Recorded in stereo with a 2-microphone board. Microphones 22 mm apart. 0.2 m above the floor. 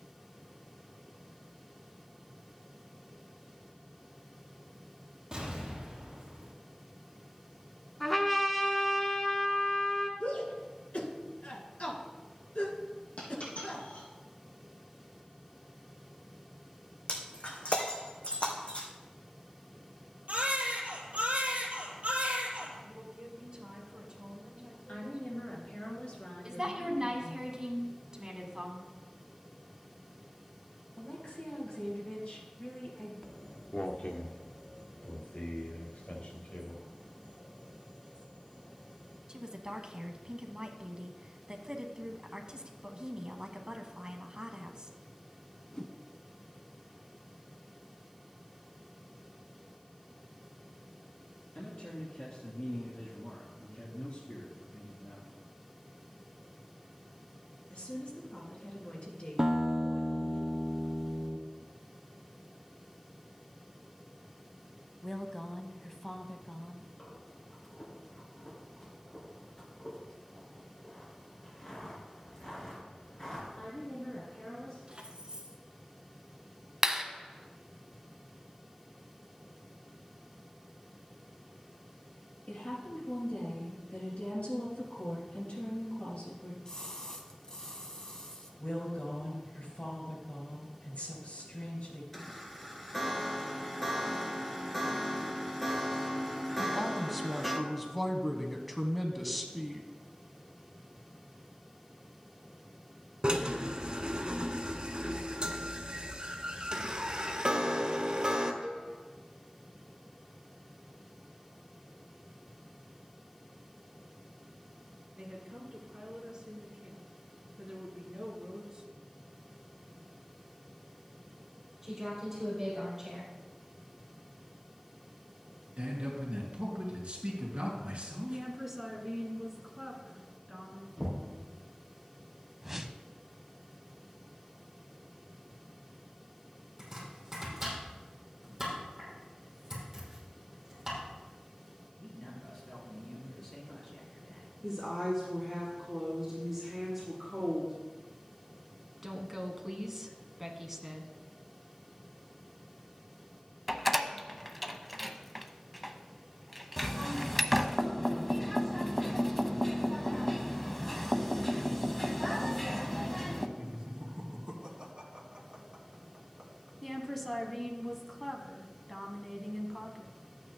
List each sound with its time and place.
5.3 s an explosion: 25° right (ahead or behind), 3.5 m
8.0 s a trumpet: 10° left (ahead or behind), 1.1 m
10.2 s a shout: 60° left (ahead or behind), 2.5 m
13.2 s a dropped coin: 75° left (ahead or behind), 4.5 m
17.1 s breaking glass: 60° left (ahead or behind), 2.5 m
20.3 s a baby crying: 70° right (ahead or behind), 2 m
22.8 s a woman speaking: 40° right (ahead or behind), 3.5 m
24.9 s a woman speaking: 65° left (ahead or behind), 3.5 m
26.4 s a woman speaking: 30° right (ahead or behind), 1.8 m
31.0 s a woman speaking: 60° left (ahead or behind), 4.5 m
33.2 s footsteps: 40° left (ahead or behind), 1.1 m; by 39.2 s 75° left (ahead or behind), 5.5 m
39.3 s a woman speaking: 40° right (ahead or behind), 1.2 m
45.7 s a whoosh: 30° left (ahead or behind), 0.8 m
51.5 s a man speaking: 60° left (ahead or behind), 2.5 m
53.6 s a man speaking: 70° left (ahead or behind), 3 m
57.7 s a woman speaking: 65° left (ahead or behind), 3.5 m
59.4 s a guitar: 25° right (ahead or behind), 2 m
65.0 s a woman speaking: 15° left (ahead or behind), 1.0 m
67.0 s breathing: 25° left (ahead or behind), 3.5 m
73.6 s a woman speaking: 35° left (ahead or behind), 3 m
74.9 s keys jangling: 40° right (ahead or behind), 1.9 m
76.8 s a clap: 20° right (ahead or behind), 1.1 m
82.5 s a woman speaking: 70° left (ahead or behind), 5 m
86.7 s a splash: 30° left (ahead or behind), 1.4 m
88.6 s a woman speaking: 65° left (ahead or behind), 4.5 m
92.1 s a chime: 5° left (ahead or behind), 1.6 m
96.6 s a woman speaking: centre (ahead or behind), 1.2 m
103.2 s a drill: 40° right (ahead or behind), 1.1 m
106.7 s a chime: 35° right (ahead or behind), 1.0 m
108.6 s a cowbell: 20° right (ahead or behind), 2.0 m
115.2 s a woman speaking: 30° right (ahead or behind), 3 m
121.8 s a woman speaking: 15° right (ahead or behind), 5 m
125.8 s a man speaking: 50° right (ahead or behind), 3 m
128.3 s a woman speaking: 10° right (ahead or behind), 2 m
131.0 s knocking: 5° left (ahead or behind), 4 m
132.6 s a whoosh: 15° right (ahead or behind), 0.7 m
136.8 s chopping: 10° right (ahead or behind), 5.5 m
142.0 s a man speaking: 25° left (ahead or behind), 4.5 m
144.6 s a woman speaking: 10° right (ahead or behind), 4.5 m
149.0 s a woman speaking: 10° right (ahead or behind), 1.5 m
153.7 s a door slam: centre (ahead or behind), 0.7 m
156.8 s knocking: 5° left (ahead or behind), 0.8 m
163.6 s laughter: 40° right (ahead or behind), 2 m
166.8 s a woman speaking: centre (ahead or behind), 1.3 m